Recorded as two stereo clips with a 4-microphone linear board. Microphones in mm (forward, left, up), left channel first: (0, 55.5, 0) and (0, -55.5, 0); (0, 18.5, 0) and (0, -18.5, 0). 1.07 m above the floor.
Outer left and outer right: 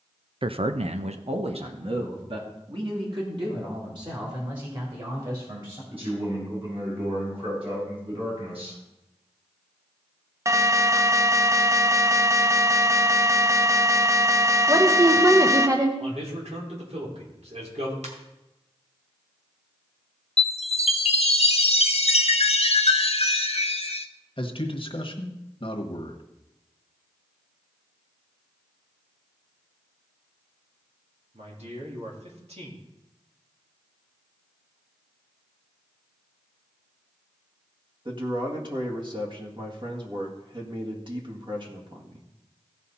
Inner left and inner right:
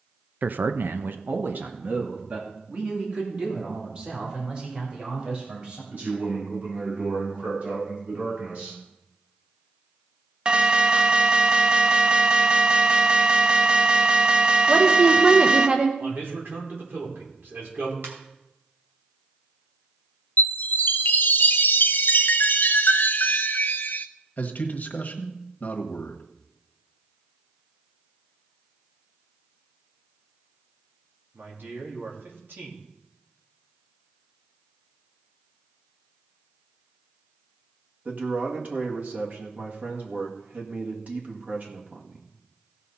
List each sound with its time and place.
0.4 s a man speaking: 50° right (ahead or behind), 0.6 m; by 5.8 s 40° right (ahead or behind), 4.5 m
5.9 s a man speaking: 55° right (ahead or behind), 6 m
10.4 s an alarm: 30° right (ahead or behind), 0.6 m
14.7 s a woman speaking: 30° right (ahead or behind), 0.9 m
16.0 s a man speaking: 70° right (ahead or behind), 3.5 m
18.0 s a ringtone: 80° right, 2.5 m
20.4 s a chime: 65° left (ahead or behind), 0.7 m
24.4 s a man speaking: 50° left (ahead or behind), 1.3 m
31.3 s a man speaking: 75° right (ahead or behind), 2.5 m
38.0 s a man speaking: 45° right (ahead or behind), 1.9 m